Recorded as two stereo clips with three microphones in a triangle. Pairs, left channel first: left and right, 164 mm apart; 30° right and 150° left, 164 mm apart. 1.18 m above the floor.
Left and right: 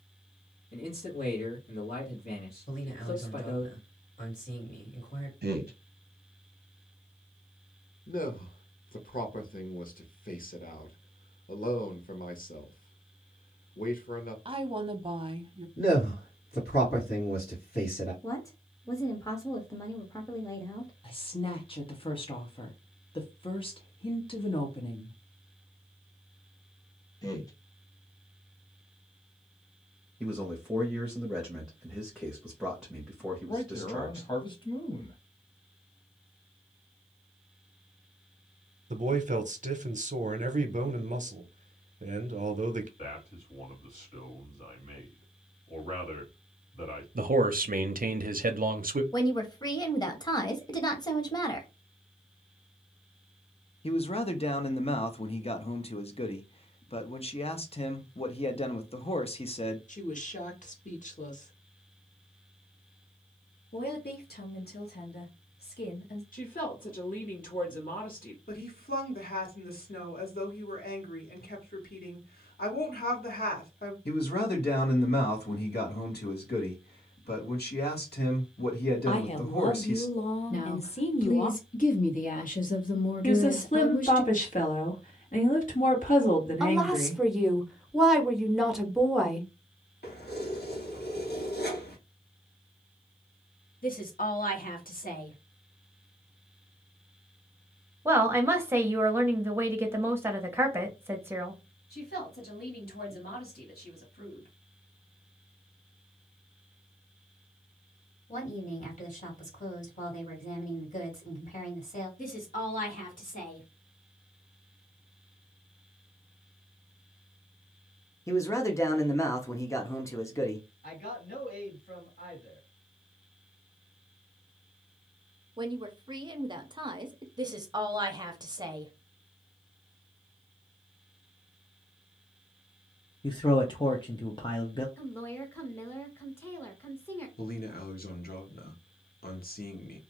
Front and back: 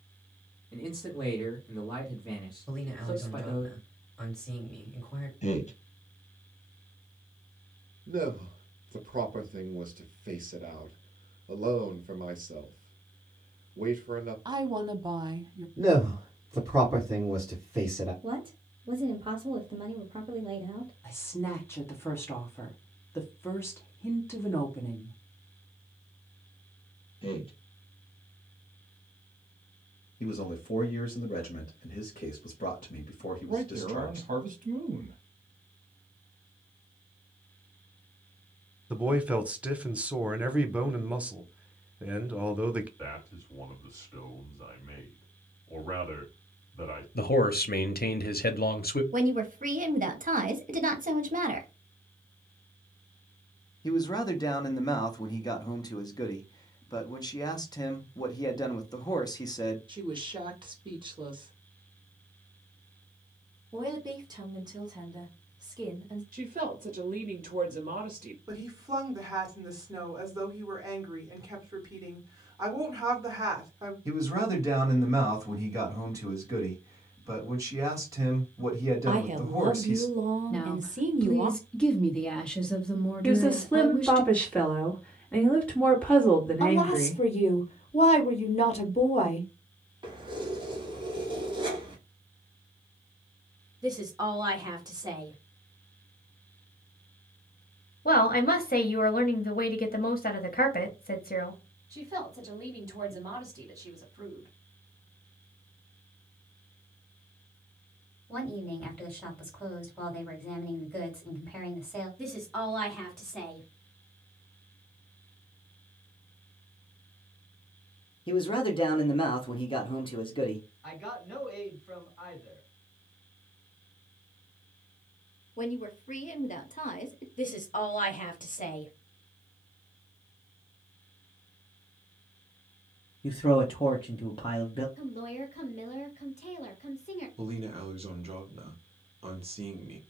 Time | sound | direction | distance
0.7 | a man speaking | 55° left | 1.1 m
2.7 | a man speaking | 55° left | 1.7 m
5.4 | a man speaking | 80° right | 0.6 m
8.1 | a man speaking | 120° left | 0.8 m
14.4 | a woman speaking | 145° right | 0.5 m
15.8 | a man speaking | 75° left | 1.8 m
18.2 | a woman speaking | 140° left | 0.6 m
21.0 | a woman speaking | 40° left | 0.8 m
27.2 | a man speaking | 25° left | 1.0 m
30.2 | a man speaking | 5° right | 1.0 m
33.5 | a man speaking | 140° left | 0.9 m
38.9 | a man speaking | 130° right | 0.6 m
43.0 | a man speaking | 45° left | 1.7 m
47.1 | a man speaking | 55° right | 0.5 m
49.1 | a woman speaking | 145° left | 0.8 m
53.8 | a man speaking | 35° left | 0.6 m
59.9 | a woman speaking | 100° left | 0.9 m
63.7 | a woman speaking | 85° left | 0.8 m
66.3 | a woman speaking | 120° left | 0.8 m
68.5 | a woman speaking | 85° left | 1.3 m
74.0 | a man speaking | 80° left | 1.5 m
79.1 | a woman speaking | 125° left | 0.7 m
80.5 | a woman speaking | 55° left | 1.1 m
83.2 | a woman speaking | 50° left | 1.4 m
86.6 | a woman speaking | 5° right | 0.8 m
90.0 | keys jangling | 90° left | 1.0 m
93.8 | a woman speaking | 90° left | 1.0 m
98.0 | a woman speaking | 15° right | 0.9 m
101.9 | a woman speaking | 80° left | 1.6 m
108.3 | a woman speaking | 55° left | 1.8 m
112.2 | a woman speaking | 55° left | 1.5 m
118.3 | a man speaking | 20° left | 0.8 m
120.8 | a man speaking | 65° left | 1.9 m
125.6 | a woman speaking | 35° right | 0.6 m
127.4 | a woman speaking | 30° right | 0.8 m
133.2 | a man speaking | 25° left | 0.6 m
135.0 | a woman speaking | 10° left | 1.1 m
137.4 | a man speaking | 100° left | 0.8 m